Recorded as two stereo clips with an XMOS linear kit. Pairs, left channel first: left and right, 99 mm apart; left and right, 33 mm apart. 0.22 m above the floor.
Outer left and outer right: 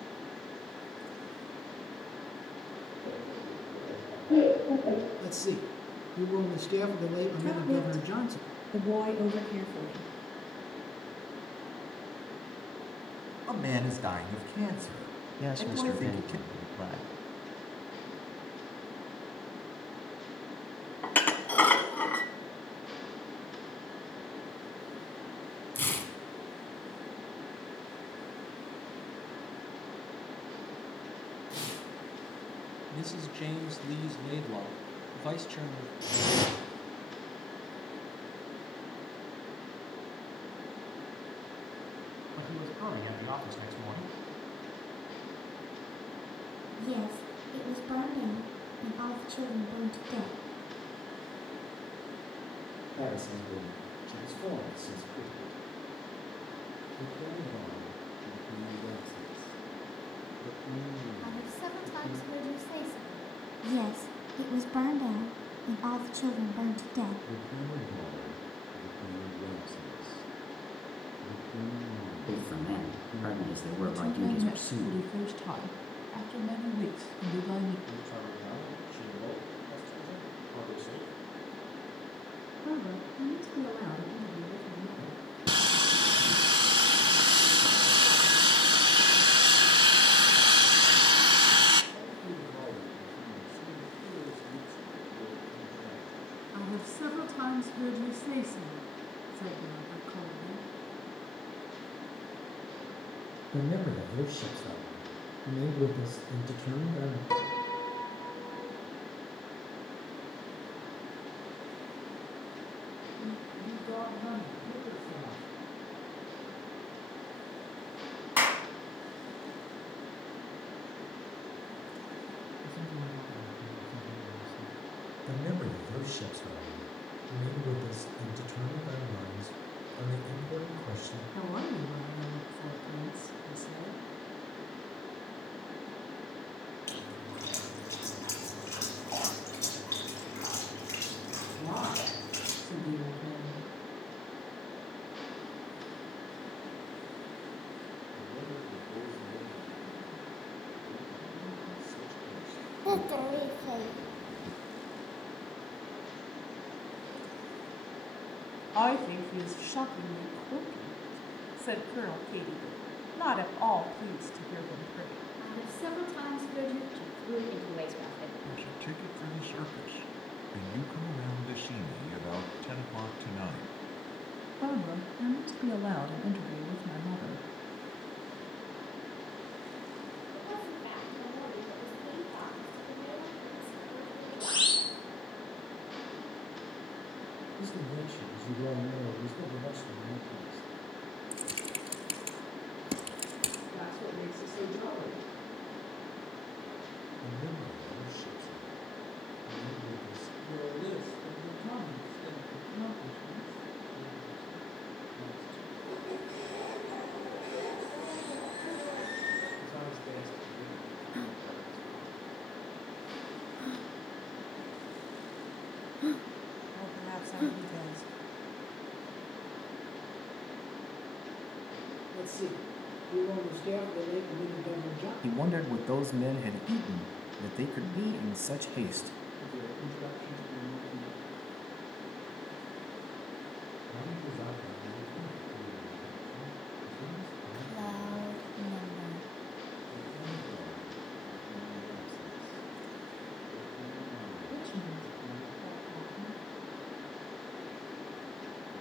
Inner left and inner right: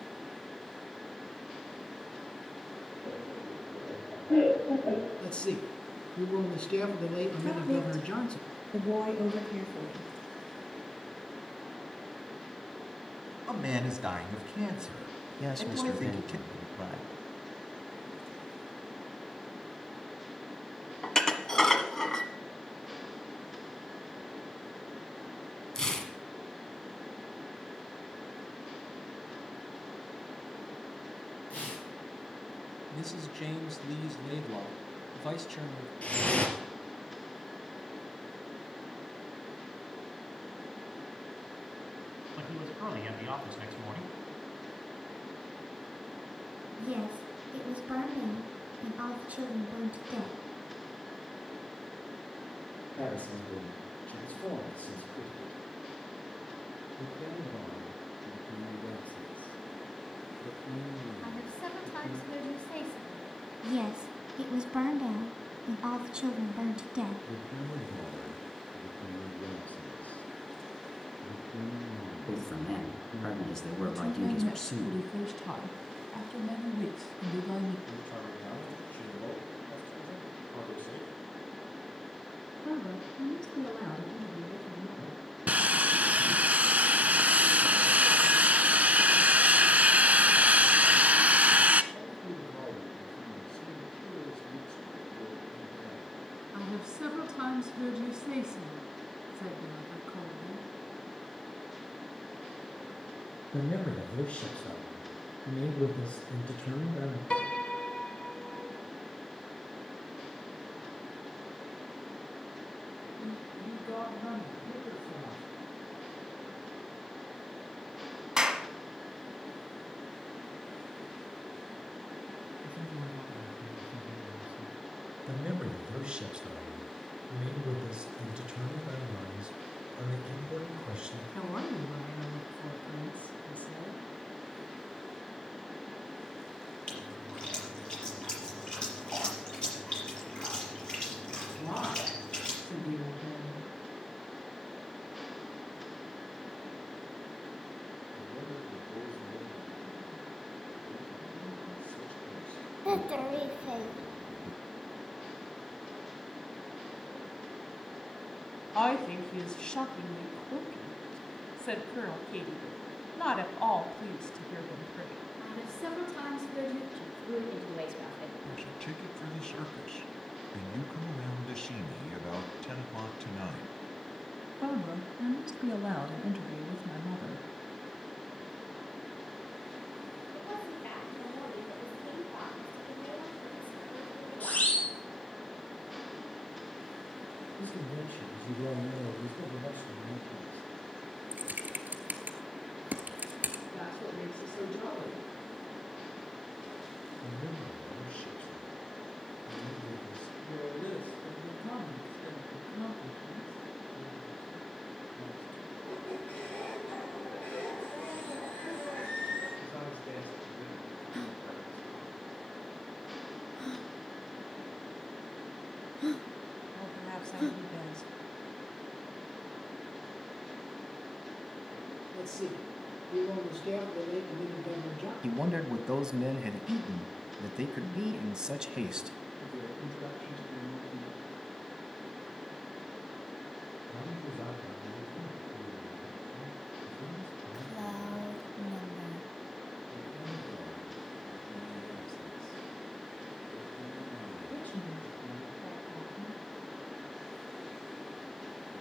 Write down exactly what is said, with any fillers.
Let's see. Who will on the staff of the late Lieutenant Governor Johnson? The boy over carefully. A man is dying of cancer. Yes, Mister Pennington replied. Missus James Lees Laidlaw, Vice Chairman. But he was early at the office next morning. Yes, it was burned down, and all the children burned to death. Harrison did transform since quickly. The plain bond and the plain glasses. The plain. I have several times heard you say so. Yes, it was burned down, and all the children burned to death. The plain bond and the plain glasses. The plain. Both for men, pregnant as they were by duties pursued. For the first time, after many weeks in the dining room. However, he needs to be allowed to interview with his mother. I have several times heard you say so, said Martha coldly. The memory of those ships up, and they witness and determined that. The memory of those ships remain with us and determine our minds on the important question. How are you running on the four points? He said. Why? Said the old man. That's everything. I think he is shockingly quirky, said Colonel Katie, not at all pleased to hear them pray. I have several times heard you to throw it into the wastebasket. There's a ticket for the circus, and you come around to see me about ten o'clock tonight. Barbara, I must be allowed an interview with my mother. This convention, as you well know, is the best of the That's what makes it so jolly. Remember those ships. Remember this. There it is. But the time is going to come up with this. Let's see. You were on the staff of the late Lieutenant Governor Johnson. He wondered what those men had eaten that they could be in such haste. Cloud number.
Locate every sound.
3.0 s laughter: 50° left (ahead or behind), 8.5 m
5.2 s a man speaking: 35° left (ahead or behind), 1.9 m
7.4 s a woman speaking: 5° left (ahead or behind), 4 m
13.5 s a man speaking: 25° right (ahead or behind), 1.7 m
15.4 s a man speaking: 10° left (ahead or behind), 1.3 m
21.0 s dishes clattering: 20° left (ahead or behind), 1.3 m
25.8 s tearing paper: 20° left (ahead or behind), 1.8 m
31.5 s tearing paper: 45° left (ahead or behind), 7 m
32.9 s a man speaking: 5° left (ahead or behind), 1.3 m
36.0 s dripping: 45° left (ahead or behind), 2.5 m
42.4 s a man speaking: 40° right (ahead or behind), 2 m
46.8 s a woman speaking: 50° right (ahead or behind), 1.7 m
53.0 s a man speaking: 45° left (ahead or behind), 6.5 m
57.0 s a man speaking: 60° left (ahead or behind), 3.5 m
61.2 s a woman speaking: 40° left (ahead or behind), 1.3 m
63.6 s a woman speaking: 30° right (ahead or behind), 1.5 m
67.3 s a man speaking: 55° left (ahead or behind), 2.5 m
72.3 s a man speaking: 15° left (ahead or behind), 2.5 m
73.9 s a woman speaking: 5° left (ahead or behind), 1.3 m
77.9 s a man speaking: 75° left (ahead or behind), 6.5 m
82.6 s a woman speaking: 25° left (ahead or behind), 2 m
85.5 s sawing: 55° right (ahead or behind), 0.5 m
91.9 s a man speaking: 25° left (ahead or behind), 3 m
96.5 s a woman speaking: 25° right (ahead or behind), 2.5 m
103.5 s a man speaking: 40° left (ahead or behind), 2.5 m
107.3 s a piano: 40° left (ahead or behind), 1.1 m
113.2 s a man speaking: 70° left (ahead or behind), 4.5 m
118.4 s a clap: 20° right (ahead or behind), 1.5 m
122.6 s a man speaking: 50° right (ahead or behind), 1.7 m
125.3 s a man speaking: 25° right (ahead or behind), 3 m
131.3 s a woman speaking: 50° left (ahead or behind), 2 m
136.9 s a splash: 30° left (ahead or behind), 5 m
141.6 s a woman speaking: 45° left (ahead or behind), 3.5 m
148.2 s a man speaking: 40° left (ahead or behind), 5 m
152.8 s a child speaking: 40° right (ahead or behind), 1.0 m
158.8 s a woman speaking: 25° left (ahead or behind), 1.1 m
165.4 s a woman speaking: 15° left (ahead or behind), 3.5 m
166.9 s a woman speaking: 5° left (ahead or behind), 3 m
168.4 s a man speaking: 20° left (ahead or behind), 1.3 m
174.6 s a woman speaking: 20° right (ahead or behind), 1.5 m
180.3 s a woman speaking: 65° left (ahead or behind), 5 m
184.4 s a siren: 55° left (ahead or behind), 9.5 m
187.6 s a man speaking: 70° left (ahead or behind), 4.5 m
191.3 s typing on a keyboard: 75° right (ahead or behind), 1.2 m
193.7 s a woman speaking: 30° left (ahead or behind), 4 m
197.2 s a man speaking: 40° left (ahead or behind), 3 m
200.4 s a woman speaking: 70° left (ahead or behind), 3.5 m
205.7 s a squeak: 80° left, 7 m
209.6 s a man speaking: 55° left (ahead or behind), 8.5 m
211.1 s a gasp: 15° left (ahead or behind), 0.8 m
216.8 s a woman speaking: 25° left (ahead or behind), 1.5 m
222.1 s a man speaking: 20° left (ahead or behind), 6 m
225.2 s a man speaking: 25° right (ahead or behind), 1.2 m
229.4 s a man speaking: 35° left (ahead or behind), 7 m
233.9 s a man speaking: 75° left (ahead or behind), 6.5 m
237.5 s a woman speaking: 5° left (ahead or behind), 1.2 m
239.9 s a man speaking: 20° left (ahead or behind), 3 m
244.5 s a woman speaking: 55° left (ahead or behind), 8.5 m